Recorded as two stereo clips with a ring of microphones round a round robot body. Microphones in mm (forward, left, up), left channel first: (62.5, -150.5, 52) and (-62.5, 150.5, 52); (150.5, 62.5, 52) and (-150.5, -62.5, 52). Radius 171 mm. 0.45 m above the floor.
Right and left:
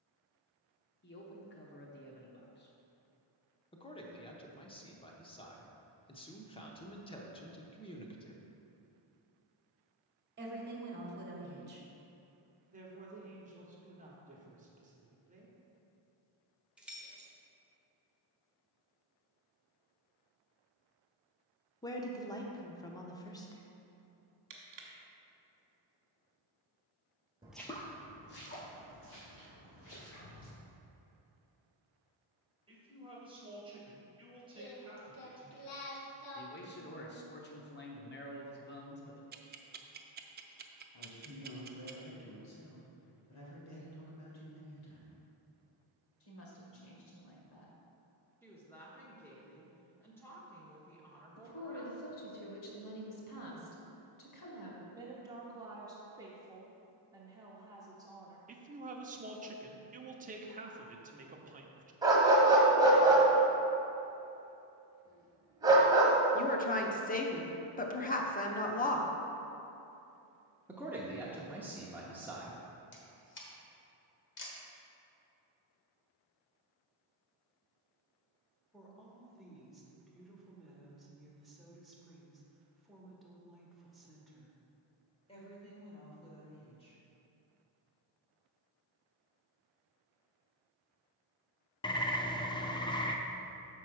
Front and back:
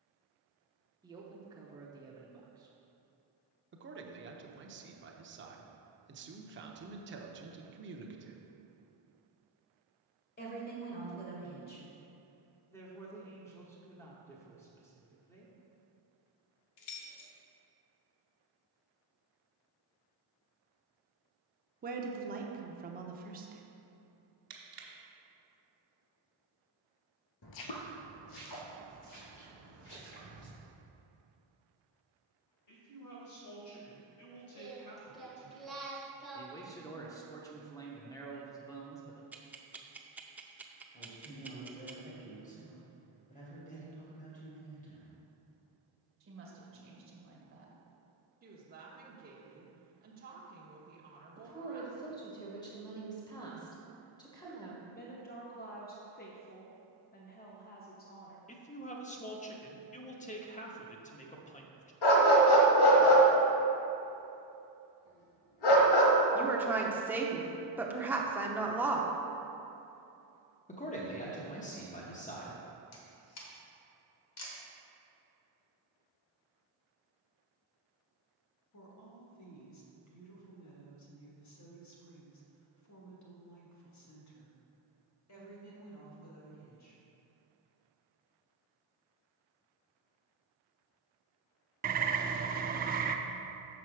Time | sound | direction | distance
1.0 | a man speaking | 85° right | 0.9 m
3.7 | a man speaking | 130° right | 0.9 m
10.4 | a woman speaking | 70° left | 1.6 m
12.7 | a man speaking | 90° left | 1.4 m
16.8 | keys jangling | 25° left | 1.1 m
21.8 | a woman speaking | 135° right | 0.7 m
24.5 | crushing | 155° left | 1.6 m
27.4 | footsteps | 40° left | 0.5 m
32.7 | a man speaking | 40° left | 2.5 m
34.5 | singing | 65° right | 1.5 m
36.4 | a man speaking | 50° right | 0.8 m
39.3 | ticking | 120° left | 0.6 m
40.9 | a man speaking | 40° right | 2.5 m
46.2 | a woman speaking | 110° right | 1.9 m
48.4 | a woman speaking | 140° right | 1.2 m
51.4 | a woman speaking | 55° right | 2.0 m
54.9 | a woman speaking | 45° left | 0.9 m
58.5 | a man speaking | 70° left | 0.8 m
62.0 | a dog barking | 35° left | 1.3 m
66.3 | a woman speaking | 80° right | 0.8 m
70.7 | a man speaking | 35° left | 0.9 m
72.9 | a camera shutter | 15° right | 1.2 m
78.7 | a woman speaking | 25° left | 1.6 m
85.3 | a woman speaking | straight ahead | 2 m
91.8 | a bird | 130° right | 0.6 m